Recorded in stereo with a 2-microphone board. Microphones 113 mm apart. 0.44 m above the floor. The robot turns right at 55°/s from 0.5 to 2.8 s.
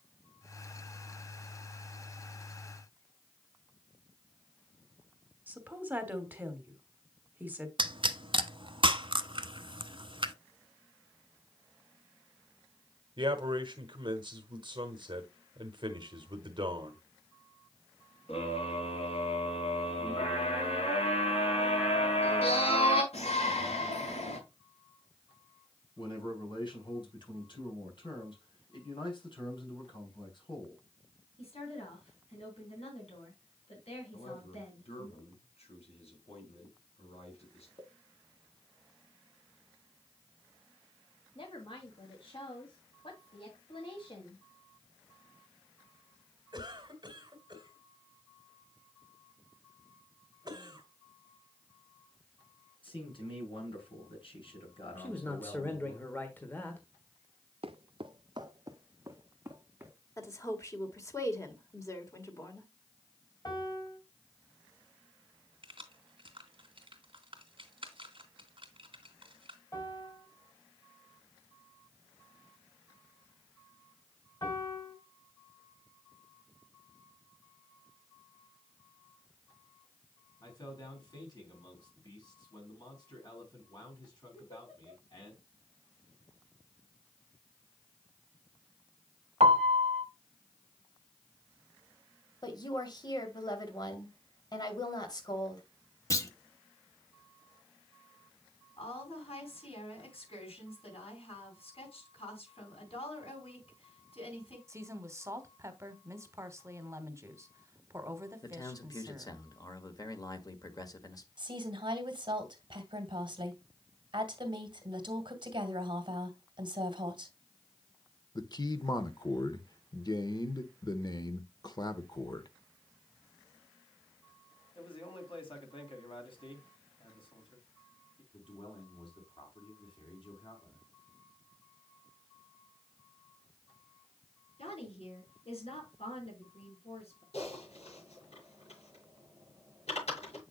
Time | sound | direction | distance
5.5 | a woman speaking | 15° right (ahead or behind) | 1.3 m
7.8 | a pop | 50° right (ahead or behind) | 0.6 m
13.2 | a man speaking | 45° right (ahead or behind) | 1.2 m
18.3 | a scream | 65° left (ahead or behind) | 4 m
23.1 | a shout | 70° left (ahead or behind) | 7 m
26.0 | a man speaking | 45° left (ahead or behind) | 4 m
31.4 | a woman speaking | 70° left (ahead or behind) | 4 m
34.1 | a man speaking | 70° left (ahead or behind) | 4.5 m
37.8 | a pop | 40° left (ahead or behind) | 0.8 m
41.4 | a woman speaking | 60° left (ahead or behind) | 2.5 m
46.5 | a cough | 40° right (ahead or behind) | 2.5 m
52.8 | a man speaking | 55° left (ahead or behind) | 5.5 m
55.0 | a man speaking | 20° left (ahead or behind) | 1.4 m
57.6 | footsteps | 60° right (ahead or behind) | 0.8 m
60.2 | a woman speaking | 30° left (ahead or behind) | 1.7 m
63.5 | a piano | 40° left (ahead or behind) | 2.5 m
65.6 | keys jangling | 50° right (ahead or behind) | 2 m
69.7 | a piano | 35° left (ahead or behind) | 5 m
74.4 | a piano | 35° left (ahead or behind) | 5.5 m
80.4 | a man speaking | 40° left (ahead or behind) | 5 m
84.3 | a giggle | 90° left | 4.5 m
89.4 | a piano | 75° right (ahead or behind) | 0.9 m
92.4 | a woman speaking | 40° left (ahead or behind) | 2 m
96.1 | a clunk | 30° left (ahead or behind) | 1.0 m
98.8 | a woman speaking | 65° left (ahead or behind) | 4.5 m
104.7 | a woman speaking | 25° right (ahead or behind) | 1.1 m
108.4 | a man speaking | 35° left (ahead or behind) | 1.3 m
111.4 | a woman speaking | 45° right (ahead or behind) | 2 m
118.3 | a man speaking | 40° left (ahead or behind) | 0.9 m
124.8 | a man speaking | 55° left (ahead or behind) | 3 m
128.3 | a man speaking | 50° left (ahead or behind) | 3.5 m
134.6 | a woman speaking | 70° left (ahead or behind) | 4.5 m
137.3 | typing on a keyboard | 80° left | 6.5 m